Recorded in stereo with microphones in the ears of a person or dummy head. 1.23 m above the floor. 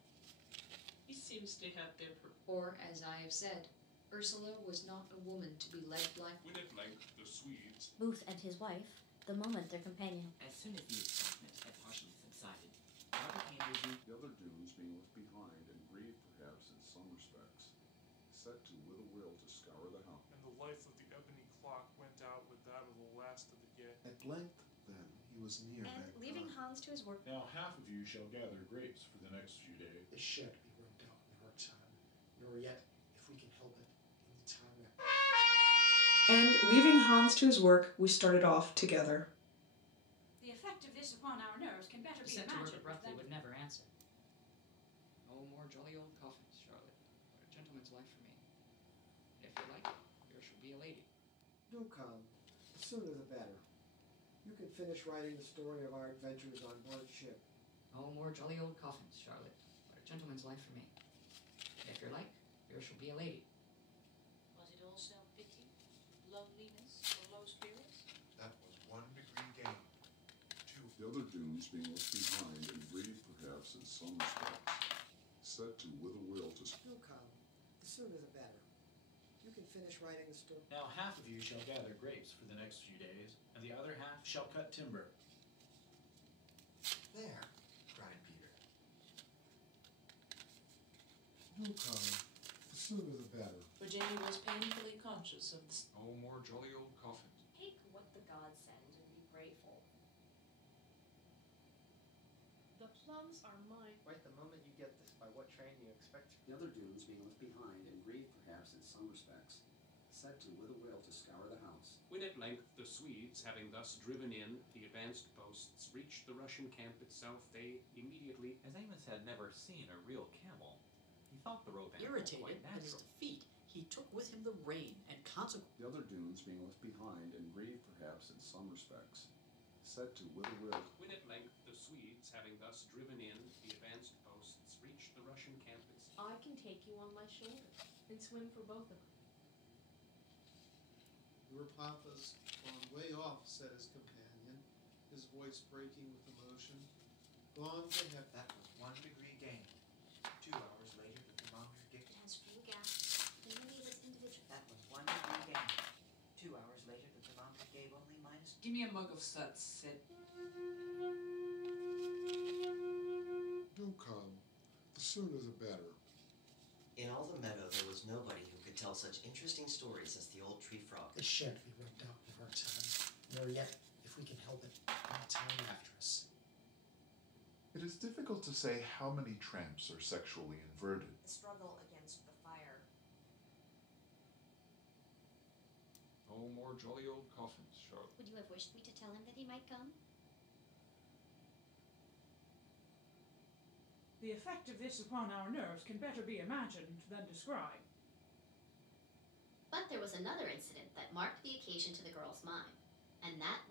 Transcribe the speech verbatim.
He seems to have been... Or, as I have said, Ursula was not a woman to be led blind. When at length the Swedes... Booth and his wife, the moment their companion... As soon as the excitement had partially subsided, Barbicane resumed... The other dunes being left behind and grieved perhaps in some respects, set to with a will to scour the house. And the life of the ebony clock went out with that of the last of the gay. At length, then, he was near and that leaving time. Hans to his work. Now half of you shall gather grapes for the next few days. It shan't be worked out in our time, nor yet, if we can help it, in the time that... And leaving Hans to his work, we started off together. The effect of this upon our nerves can better be imagined. Set to work abruptly would never answer. Oh, more jolly old coffins, Charlotte. What a gentleman's life for me. If you like it, there shall be a lady. Do come. The sooner the better. You can finish writing the story of our adventures on board ship. Oh, more jolly old coffins, Charlotte. What a gentleman's life for me. If you're like, there shall be a lady. Was it all self-pity, loneliness, or low spirits? That was one degree gain. Two. The other dunes being left behind and breathed perhaps in some respects, set to with a will to... Do come. The sooner the better. You can finish writing the story. Now half of you shall gather grapes for the next few days, and the other half shall cut timber. There, cried Peter. Do come. The sooner the better. Virginia was painfully conscious of this. Oh, more jolly old coffins. Take what the gods send and be grateful. The plums are mine. Right the moment you get this, by what train do you expect? The other dunes being left behind and grieved perhaps in some respects, set to with a will to scour the house. When at length the Swedes, having thus driven in the advanced posts, reached the Russian camp itself, they immediately... As Amos had never seen a real camel, he thought the rope animal irritated quite natural. At his defeat, he took with him the rein and consequently... The other dunes being left behind and grieved perhaps in some respects, set to with a will. When at length the Swedes, having thus driven in the advanced posts, reached the Russian camp itself. I can take you on my shoulder and swim for both of us. Your papa's gone way off, said his companion, his voice breaking with emotion. Gone to heaven. That was one degree gain. Two hours later, the thermometer dipped. As few gases, the unity was individual. That was one degree gain. Two hours later, the thermometer gave only minus... Give me a mug of suds, Sid. Do come. The sooner the better. In all the meadow, there was nobody who could tell such interesting stories as the old tree frog. It shan't be worked out in our time, nor yet, if we can help it, in the time after us. It is difficult to say how many tramps are sexually inverted. The struggle against the fire. Oh, more jolly old coffins, Charlotte. Would you have wished me to tell him that he might come? The effect of this upon our nerves can better be imagined than described. But there was another incident that marked the occasion to the girl's mind, and that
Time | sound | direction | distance
1.1 | a woman speaking | 50° left (ahead or behind) | 1.6 m
2.5 | a woman speaking | 35° left (ahead or behind) | 1.1 m
6.4 | a man speaking | 40° left (ahead or behind) | 1.1 m
8.0 | a woman speaking | 20° left (ahead or behind) | 0.5 m
10.4 | a man speaking | 10° right (ahead or behind) | 1.5 m
14.1 | a man speaking | 10° left (ahead or behind) | 0.7 m
20.3 | a man speaking | 55° left (ahead or behind) | 0.6 m
24.0 | a man speaking | 20° right (ahead or behind) | 0.6 m
25.8 | a woman speaking | 60° left (ahead or behind) | 0.9 m
27.2 | a man speaking | 25° left (ahead or behind) | 0.8 m
30.1 | a man speaking | 35° right (ahead or behind) | 0.9 m
35.0 | a trumpet | 50° left (ahead or behind) | 1.2 m
36.3 | a woman speaking | 25° left (ahead or behind) | 0.6 m
40.4 | a woman speaking | 60° left (ahead or behind) | 1.4 m
42.2 | a man speaking | 60° left (ahead or behind) | 0.7 m
45.2 | a man speaking | 50° left (ahead or behind) | 0.9 m
51.7 | a man speaking | 15° right (ahead or behind) | 0.7 m
57.9 | a man speaking | 85° left | 1.3 m
64.5 | a woman speaking | 60° left (ahead or behind) | 1.8 m
68.4 | a man speaking | 55° left (ahead or behind) | 1.7 m
71.0 | a man speaking | 20° right (ahead or behind) | 0.8 m
76.8 | a man speaking | 65° right (ahead or behind) | 0.6 m
80.7 | a man speaking | 65° left (ahead or behind) | 1.1 m
87.1 | a man speaking | 20° left (ahead or behind) | 1.2 m
91.5 | a man speaking | 40° right (ahead or behind) | 1.3 m
93.8 | a woman speaking | 30° right (ahead or behind) | 0.8 m
95.9 | a man speaking | 70° left (ahead or behind) | 1.0 m
97.5 | a woman speaking | 50° left (ahead or behind) | 1.5 m
102.7 | a woman speaking | 35° right (ahead or behind) | 0.6 m
104.0 | a man speaking | centre (ahead or behind) | 0.9 m
106.5 | a man speaking | 35° left (ahead or behind) | 1.2 m
112.1 | a man speaking | centre (ahead or behind) | 0.6 m
118.6 | a man speaking | 10° right (ahead or behind) | 0.5 m
122.0 | a man speaking | 85° right | 0.6 m
125.8 | a man speaking | 25° right (ahead or behind) | 0.5 m
131.0 | a man speaking | 20° left (ahead or behind) | 1.0 m
136.2 | a woman speaking | 25° left (ahead or behind) | 0.7 m
141.5 | a man speaking | 25° left (ahead or behind) | 0.7 m
148.3 | a man speaking | 55° left (ahead or behind) | 1.1 m
152.1 | a woman speaking | 75° right (ahead or behind) | 0.6 m
154.5 | a man speaking | 15° right (ahead or behind) | 1.2 m
158.6 | a woman speaking | 50° left (ahead or behind) | 1.7 m
160.1 | a flute | centre (ahead or behind) | 1.0 m
163.7 | a man speaking | 65° left (ahead or behind) | 0.7 m
167.0 | a man speaking | 50° left (ahead or behind) | 1.8 m
171.2 | a man speaking | 80° left | 1.1 m
177.7 | a man speaking | 10° right (ahead or behind) | 0.6 m
181.2 | a woman speaking | 15° left (ahead or behind) | 1.1 m
186.3 | a man speaking | 80° left | 0.6 m
188.2 | a woman speaking | 35° left (ahead or behind) | 0.7 m
194.2 | a woman speaking | 10° left (ahead or behind) | 0.5 m
199.7 | a woman speaking | 25° right (ahead or behind) | 1.1 m